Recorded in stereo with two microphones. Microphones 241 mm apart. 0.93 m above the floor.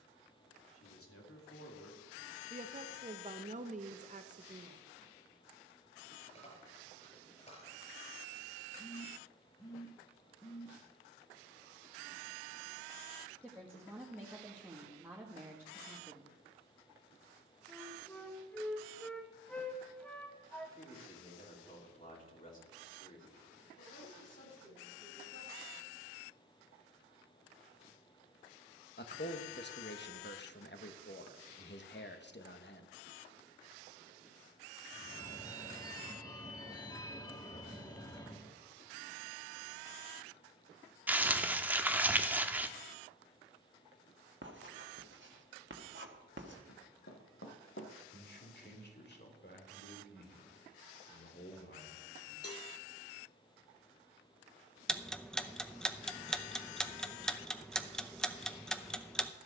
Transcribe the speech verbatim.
She was never forward. The effect was by no means accidental. Difference is one of makeup and training, not of marriage to conclude. Previously, they never felt obliged to wrestle seriously. A cold perspiration burst from every pore, and his hair stood on end.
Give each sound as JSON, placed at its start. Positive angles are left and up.
{"t": 0.7, "sound": "a man speaking", "side_deg": 65, "distance_m": 2.5}
{"t": 2.5, "sound": "a woman speaking", "side_deg": -30, "distance_m": 0.9}
{"t": 6.3, "sound": "a dropped coin", "side_deg": 25, "distance_m": 5.5}
{"t": 8.8, "sound": "a phone buzzing", "side_deg": 15, "distance_m": 1.3}
{"t": 13.4, "sound": "a woman speaking", "side_deg": -10, "distance_m": 1.5}
{"t": 17.7, "sound": "a flute", "side_deg": 5, "distance_m": 1.2}
{"t": 20.8, "sound": "a man speaking", "side_deg": 35, "distance_m": 2.5}
{"t": 23.8, "sound": "a woman speaking", "side_deg": 50, "distance_m": 5.5}
{"t": 29.0, "sound": "a man speaking", "side_deg": 45, "distance_m": 1.1}
{"t": 34.9, "sound": "a phone ringing", "side_deg": 15, "distance_m": 1.5}
{"t": 41.1, "sound": "crumpling", "side_deg": -5, "distance_m": 0.9}
{"t": 44.4, "sound": "writing", "side_deg": -50, "distance_m": 1.4}
{"t": 46.7, "sound": "running footsteps", "side_deg": 65, "distance_m": 2.0}
{"t": 48.1, "sound": "a man speaking", "side_deg": 45, "distance_m": 2.5}
{"t": 52.4, "sound": "a cowbell", "side_deg": 75, "distance_m": 0.8}
{"t": 54.9, "sound": "ticking", "side_deg": 0, "distance_m": 0.6}